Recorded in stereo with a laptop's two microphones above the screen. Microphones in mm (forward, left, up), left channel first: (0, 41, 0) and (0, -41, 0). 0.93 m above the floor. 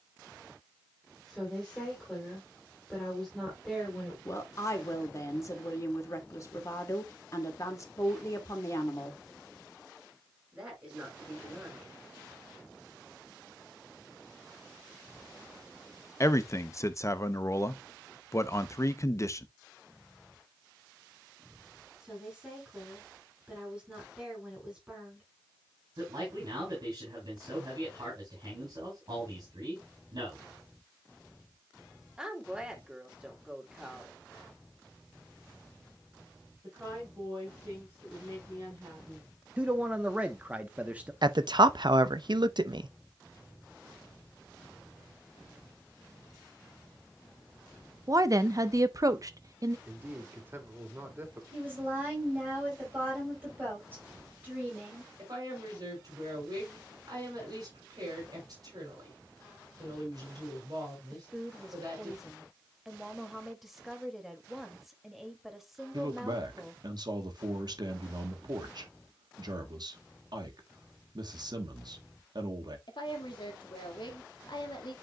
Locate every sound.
1.3 s a woman speaking: 5° left (ahead or behind), 3 m
4.2 s a woman speaking: 40° left (ahead or behind), 1.9 m
10.5 s a woman speaking: 20° right (ahead or behind), 6 m
16.2 s a man speaking: 40° left (ahead or behind), 0.6 m
22.0 s a woman speaking: 15° right (ahead or behind), 6.5 m
26.0 s a man speaking: 60° right (ahead or behind), 4.5 m
32.2 s a woman speaking: 10° right (ahead or behind), 2.5 m
36.6 s a woman speaking: 35° right (ahead or behind), 5.5 m
39.6 s a man speaking: 15° right (ahead or behind), 0.8 m
41.2 s a man speaking: 65° right (ahead or behind), 0.6 m
48.1 s a woman speaking: 45° right (ahead or behind), 0.7 m
49.9 s a man speaking: 25° right (ahead or behind), 2 m
51.5 s a woman speaking: 25° right (ahead or behind), 4.5 m
55.2 s a woman speaking: 50° right (ahead or behind), 5.5 m
61.1 s a woman speaking: centre (ahead or behind), 1.9 m
65.9 s a man speaking: 60° right (ahead or behind), 1.6 m
72.9 s a woman speaking: 70° left (ahead or behind), 1.8 m